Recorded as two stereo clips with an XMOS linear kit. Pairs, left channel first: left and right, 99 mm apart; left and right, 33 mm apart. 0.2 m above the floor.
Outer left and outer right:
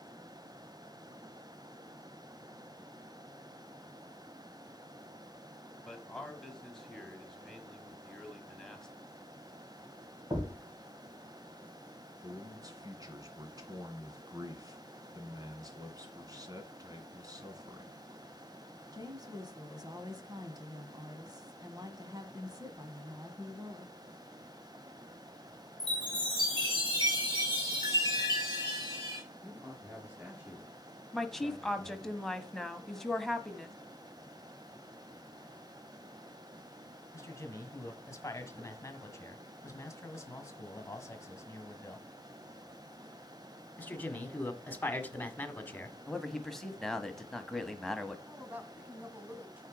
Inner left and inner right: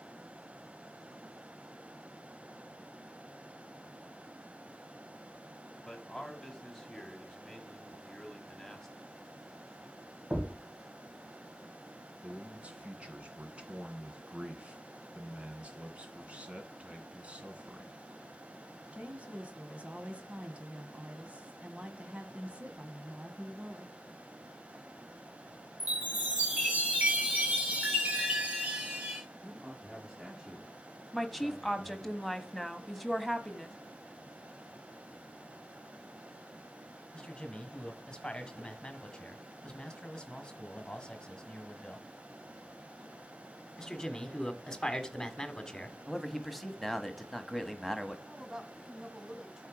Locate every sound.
5.8 s a man speaking: 5° left (ahead or behind), 1.6 m
10.3 s a thud: 45° right (ahead or behind), 3 m
12.2 s a man speaking: 40° right (ahead or behind), 2 m
18.9 s a woman speaking: 45° right (ahead or behind), 1.3 m
25.8 s a chime: 50° right (ahead or behind), 4.5 m
29.4 s a man speaking: 20° right (ahead or behind), 4 m
31.1 s a woman speaking: 5° left (ahead or behind), 1.0 m
37.1 s a man speaking: 30° left (ahead or behind), 1.5 m
43.8 s a man speaking: 20° left (ahead or behind), 1.3 m
46.1 s a man speaking: 5° left (ahead or behind), 1.1 m
48.3 s a woman speaking: 15° right (ahead or behind), 1.7 m